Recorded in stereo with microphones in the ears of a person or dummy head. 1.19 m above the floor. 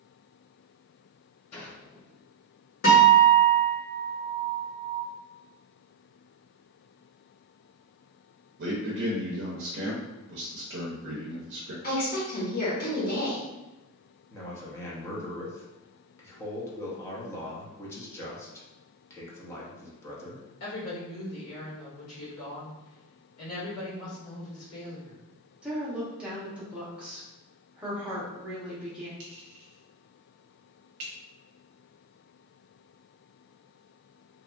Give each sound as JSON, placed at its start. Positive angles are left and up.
{"t": 1.5, "sound": "a sliding door", "side_deg": 40, "distance_m": 1.4}
{"t": 2.8, "sound": "a guitar", "side_deg": 50, "distance_m": 1.2}
{"t": 8.6, "sound": "a man speaking", "side_deg": -50, "distance_m": 0.5}
{"t": 11.8, "sound": "a woman speaking", "side_deg": 50, "distance_m": 1.1}
{"t": 14.3, "sound": "a man speaking", "side_deg": 20, "distance_m": 0.6}
{"t": 20.6, "sound": "a woman speaking", "side_deg": 75, "distance_m": 1.7}
{"t": 25.6, "sound": "a woman speaking", "side_deg": 0, "distance_m": 0.7}
{"t": 29.2, "sound": "a clink", "side_deg": -65, "distance_m": 0.6}